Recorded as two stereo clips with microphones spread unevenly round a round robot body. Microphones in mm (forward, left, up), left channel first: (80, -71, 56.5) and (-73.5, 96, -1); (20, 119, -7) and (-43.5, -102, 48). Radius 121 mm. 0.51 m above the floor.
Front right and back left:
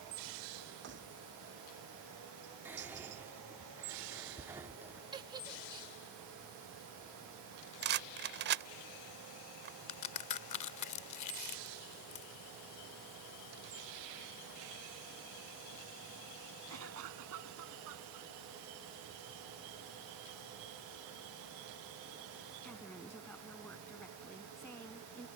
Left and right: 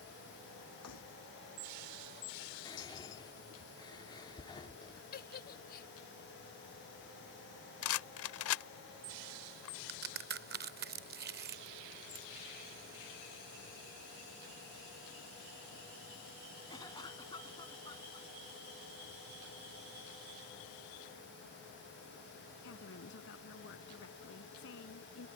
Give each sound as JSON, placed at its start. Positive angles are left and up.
{"t": 0.8, "sound": "keys jangling", "azimuth_deg": 90}
{"t": 2.6, "sound": "whispering", "azimuth_deg": 90}
{"t": 5.1, "sound": "a giggle", "azimuth_deg": 80}
{"t": 7.8, "sound": "a rattle", "azimuth_deg": 90}
{"t": 9.9, "sound": "a crack", "azimuth_deg": -50}
{"t": 16.7, "sound": "a cough", "azimuth_deg": 145}
{"t": 22.6, "sound": "a woman speaking", "azimuth_deg": 35}